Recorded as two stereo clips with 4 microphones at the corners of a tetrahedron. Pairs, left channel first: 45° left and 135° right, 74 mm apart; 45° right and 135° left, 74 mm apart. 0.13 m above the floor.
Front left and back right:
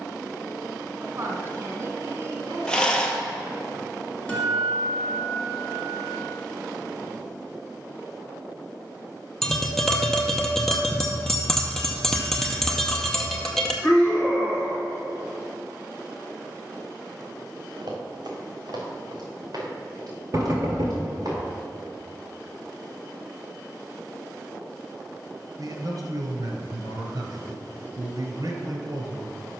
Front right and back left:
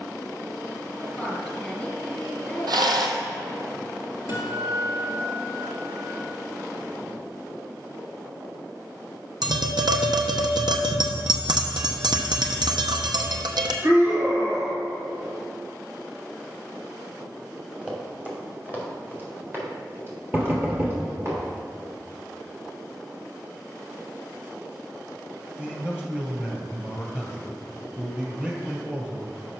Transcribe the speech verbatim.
The industrial method of our country will be greatly altered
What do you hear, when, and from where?
1.0 s a woman speaking: 140° right, 2.0 m
2.7 s a rattle: 125° left, 1.0 m
4.3 s a guitar: 110° left, 2.5 m
9.4 s tapping: 130° left, 0.8 m
13.8 s a scream: 120° left, 1.9 m
17.8 s running footsteps: 150° right, 2.5 m; by 21.3 s 175° right, 4.5 m
20.3 s knocking: 165° right, 1.7 m
25.6 s a man speaking: 155° right, 2.0 m